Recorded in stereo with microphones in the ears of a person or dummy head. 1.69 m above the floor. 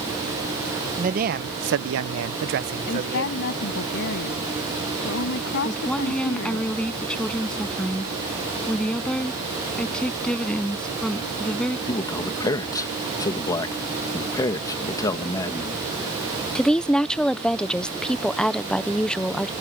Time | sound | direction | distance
1.0 | a man speaking | 45° right (ahead or behind) | ?
2.9 | a woman speaking | 60° left (ahead or behind) | ?
5.7 | a woman speaking | 10° left (ahead or behind) | ?
11.9 | a man speaking | 20° left (ahead or behind) | ?
16.6 | a woman speaking | 5° left (ahead or behind) | ?